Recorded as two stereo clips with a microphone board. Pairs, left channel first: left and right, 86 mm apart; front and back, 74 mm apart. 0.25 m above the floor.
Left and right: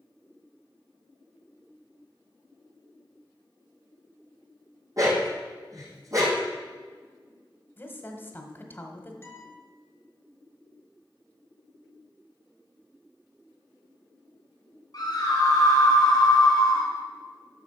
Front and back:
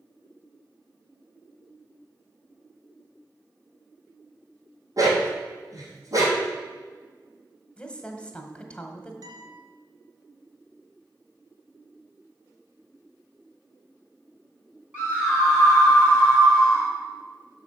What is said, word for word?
This substance could tell the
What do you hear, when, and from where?
5.0 s a dog barking: 135° right, 2.5 m
7.8 s a woman speaking: 60° left, 1.0 m
9.2 s a guitar: 155° left, 2.0 m
14.9 s a scream: 110° left, 2 m